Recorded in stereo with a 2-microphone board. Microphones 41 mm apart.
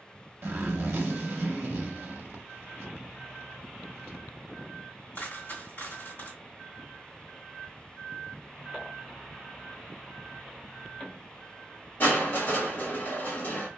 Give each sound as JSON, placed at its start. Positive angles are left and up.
{"t": 0.4, "sound": "a zipper", "side_deg": -75, "distance_m": 0.7}
{"t": 5.2, "sound": "a dropped coin", "side_deg": 50, "distance_m": 1.4}
{"t": 12.0, "sound": "crushing", "side_deg": 55, "distance_m": 1.6}